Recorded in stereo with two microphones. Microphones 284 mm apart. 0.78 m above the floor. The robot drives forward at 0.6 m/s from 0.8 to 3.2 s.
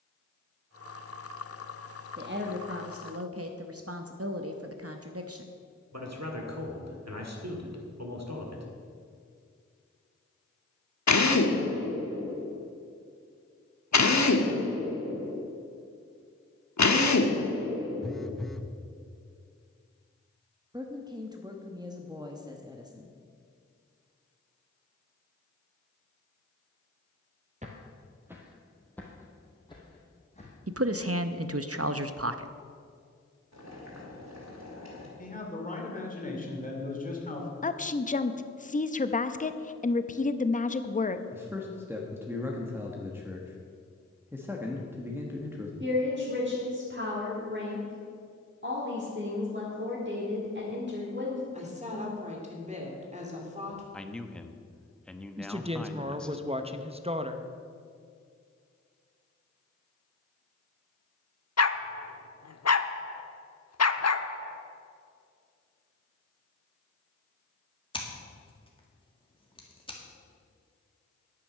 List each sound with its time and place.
2.2 s a woman speaking: 35° right (ahead or behind), 0.9 m; by 5.5 s 55° right (ahead or behind), 0.7 m
5.9 s a man speaking: 65° right (ahead or behind), 1.9 m
11.1 s a drill: 75° left (ahead or behind), 1.1 m
18.0 s a phone buzzing: centre (ahead or behind), 0.6 m
20.7 s a woman speaking: 15° right (ahead or behind), 0.9 m
27.6 s footsteps: 25° right (ahead or behind), 1.5 m; by 30.5 s 25° left (ahead or behind), 3 m
30.7 s a man speaking: 55° right (ahead or behind), 0.6 m
33.5 s boiling: 70° right (ahead or behind), 3 m
35.2 s a man speaking: 30° left (ahead or behind), 2 m
37.6 s a woman speaking: 30° left (ahead or behind), 0.5 m
41.3 s a man speaking: 10° right (ahead or behind), 1.2 m
45.8 s a woman speaking: 40° right (ahead or behind), 1.8 m
51.5 s a woman speaking: 25° right (ahead or behind), 2.5 m
53.9 s a man speaking: 5° left (ahead or behind), 0.8 m
55.4 s a woman speaking: 20° right (ahead or behind), 0.6 m
61.6 s a dog barking: 65° left (ahead or behind), 0.6 m
67.9 s scissors: 20° left (ahead or behind), 1.7 m